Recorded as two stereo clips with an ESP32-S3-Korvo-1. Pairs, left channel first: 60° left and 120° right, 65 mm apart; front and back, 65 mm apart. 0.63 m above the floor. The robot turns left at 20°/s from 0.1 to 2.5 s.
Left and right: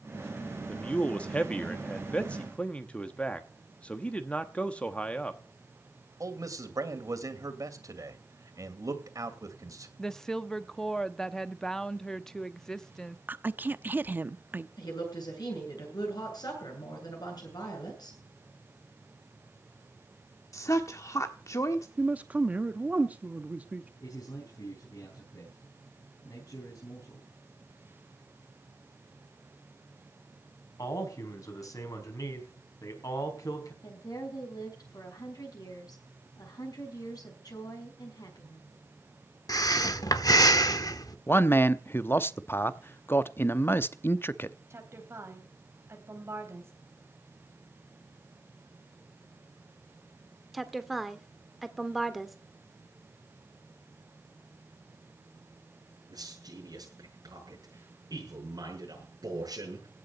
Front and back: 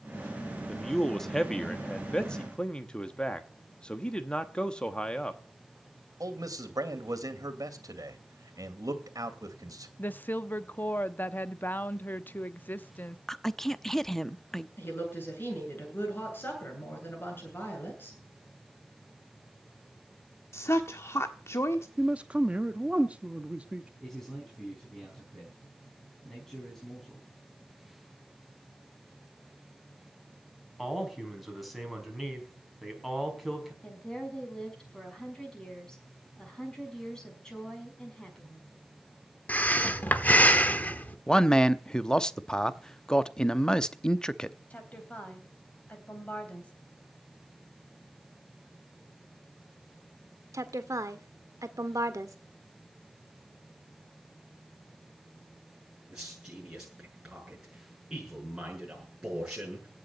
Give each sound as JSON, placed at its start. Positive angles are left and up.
{"t": 0.7, "sound": "a man speaking", "azimuth_deg": 80, "distance_m": 1.2}
{"t": 6.2, "sound": "a man speaking", "azimuth_deg": -150, "distance_m": 2.5}
{"t": 10.0, "sound": "a woman speaking", "azimuth_deg": -15, "distance_m": 0.6}
{"t": 13.3, "sound": "a woman speaking", "azimuth_deg": -80, "distance_m": 0.7}
{"t": 14.8, "sound": "a woman speaking", "azimuth_deg": 60, "distance_m": 8.5}
{"t": 20.5, "sound": "a woman speaking", "azimuth_deg": 40, "distance_m": 1.3}
{"t": 22.0, "sound": "a man speaking", "azimuth_deg": -140, "distance_m": 0.8}
{"t": 24.0, "sound": "a man speaking", "azimuth_deg": 85, "distance_m": 4.5}
{"t": 30.8, "sound": "a man speaking", "azimuth_deg": 90, "distance_m": 4.5}
{"t": 33.8, "sound": "a woman speaking", "azimuth_deg": 80, "distance_m": 5.0}
{"t": 39.5, "sound": "breathing", "azimuth_deg": 65, "distance_m": 1.1}
{"t": 41.3, "sound": "a man speaking", "azimuth_deg": 70, "distance_m": 0.6}
{"t": 44.7, "sound": "a woman speaking", "azimuth_deg": -70, "distance_m": 4.0}
{"t": 50.5, "sound": "a woman speaking", "azimuth_deg": 150, "distance_m": 1.7}
{"t": 56.1, "sound": "a man speaking", "azimuth_deg": -100, "distance_m": 6.5}